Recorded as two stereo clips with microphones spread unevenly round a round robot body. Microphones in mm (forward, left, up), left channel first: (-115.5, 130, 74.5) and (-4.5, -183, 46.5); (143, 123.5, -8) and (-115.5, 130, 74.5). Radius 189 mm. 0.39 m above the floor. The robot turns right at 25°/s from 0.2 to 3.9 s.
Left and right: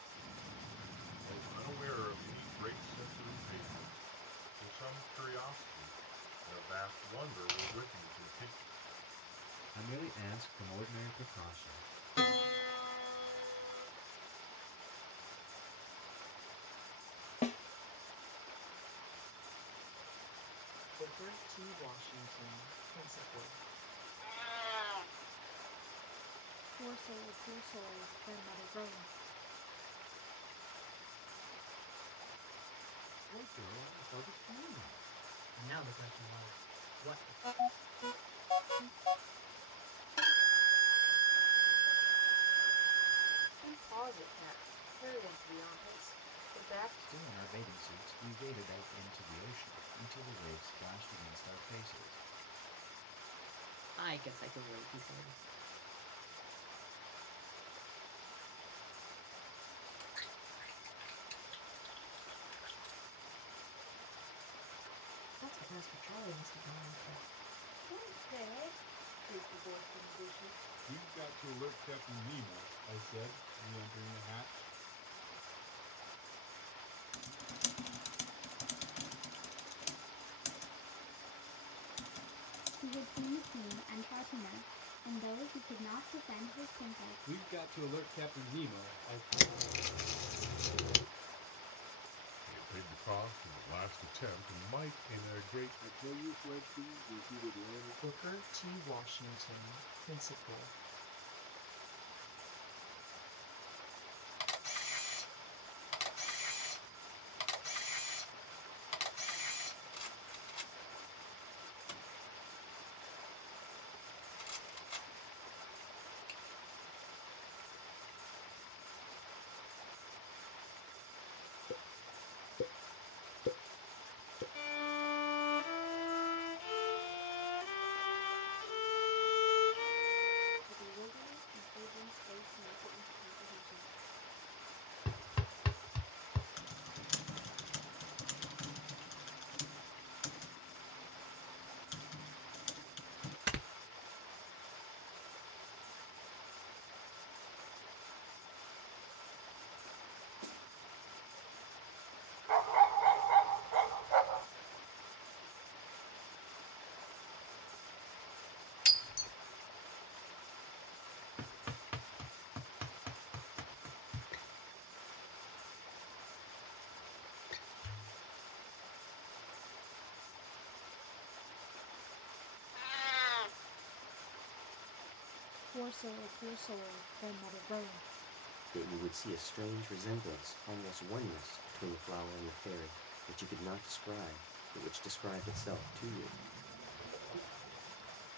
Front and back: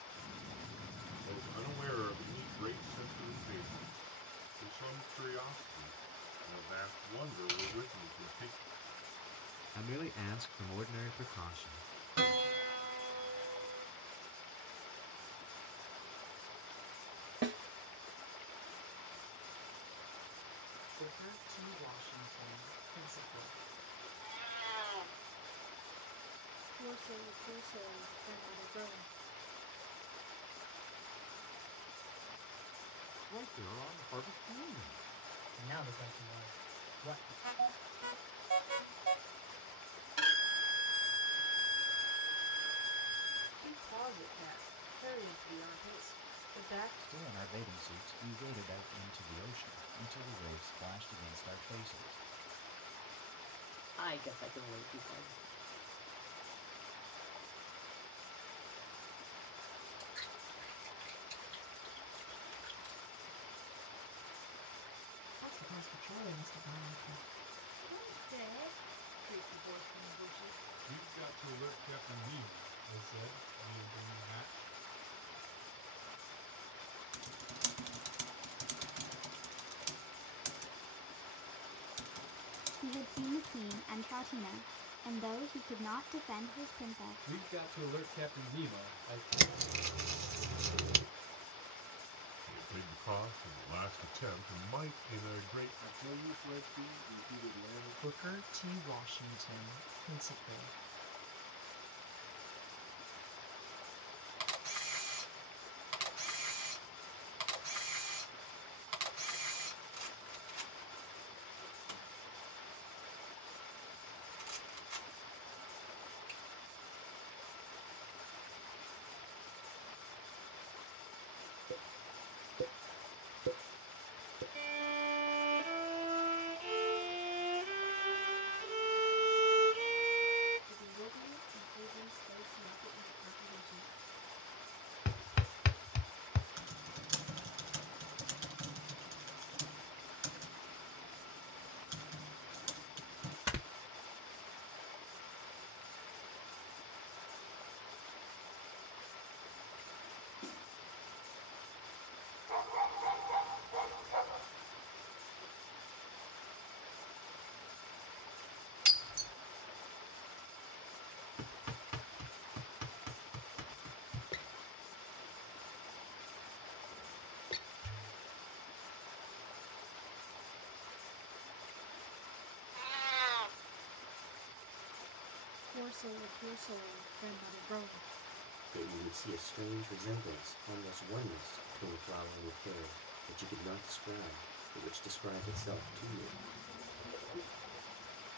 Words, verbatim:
I was unaware of any great sense of occasion, and some curiosity and a vast wonder were with me to take it. I merely asked from ordinary precaution. Booker T. Washington, Principal. Poor soul, poor souls, Grandmother's own. Right there on the Harvest Moon. And now the question was, what? Please pause it, Pat. Carry on to the armpits. In fact, still in our bathing suits, we waded out into the ocean until the waves splashed against our faces. I guess I can wait, he said. That's what Master Charlie must have gone after. Who's there? Creaked the voice from the bushes. We've got to alert Captain Nemo, I said, re-entering the hatch. He had seen the scene and Troutina, and though he could not defend his princess... We've got to alert Captain Nemo, I said. He had paid the cost of the last attempt and might, in a great... I tell you, Frenchie, we either landed... Booker T. Washington, Principal. Poor soul, poor soul, Grandmother groaned. That you would see a strange resemblance, almost oneness, between the flower and the fairy, that you could not describe, but which described itself to you.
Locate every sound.
1.2 s a man speaking: 130° left, 3.5 m; by 8.5 s 165° right, 3.5 m
7.5 s tearing paper: 155° right, 2.5 m
9.8 s a man speaking: 60° left, 1.2 m
12.2 s a piano: 155° left, 1.4 m
17.4 s a snare drum: 160° left, 0.7 m
21.0 s a woman speaking: 170° right, 2 m
24.2 s a cat meowing: 165° right, 1.6 m
26.8 s a woman speaking: 155° right, 1.0 m
33.3 s a man speaking: 50° left, 1.1 m
35.6 s a man speaking: 100° right, 1.7 m
37.4 s an alarm: 175° right, 3.5 m
40.2 s a violin: 170° right, 2.5 m
43.6 s a woman speaking: 165° right, 3 m
47.0 s a man speaking: 95° left, 1.2 m
54.0 s a woman speaking: 45° right, 0.9 m
59.9 s chewing: 165° right, 3 m
65.4 s a woman speaking: 165° left, 2.5 m
67.9 s a woman speaking: straight behind, 2.5 m
70.9 s a man speaking: 165° right, 2.5 m
77.1 s typing on a keyboard: straight behind, 0.9 m
82.8 s a woman speaking: 60° left, 1.3 m
87.3 s a man speaking: 165° left, 1.6 m
89.3 s a bird: 150° left, 0.8 m
92.5 s a man speaking: 165° left, 1.6 m
95.8 s a man speaking: 175° left, 3 m
98.0 s a woman speaking: 165° left, 1.8 m
104.4 s a camera shutter: straight behind, 2.5 m
109.9 s a rattle: 175° right, 3 m
116.3 s a finger snap: 150° right, 2.5 m
121.7 s a pop: 160° left, 0.7 m
124.5 s a violin: 105° left, 0.7 m
130.7 s a woman speaking: 175° left, 2.5 m
135.1 s hammering: 30° left, 1.0 m
136.6 s typing on a keyboard: 165° left, 2.5 m
143.5 s snoring: 85° right, 1.4 m
150.4 s a snare drum: 75° right, 1.2 m
152.5 s a dog barking: 110° right, 0.6 m
158.8 s breaking glass: 175° left, 3 m
161.4 s hammering: 150° right, 1.9 m
164.3 s a squeak: 65° left, 0.5 m
167.8 s a pop: 155° left, 2.0 m
172.8 s a cat meowing: 165° left, 0.5 m
175.7 s a woman speaking: straight behind, 0.8 m
178.7 s a man speaking: 155° right, 1.4 m
185.4 s a splash: 45° right, 1.1 m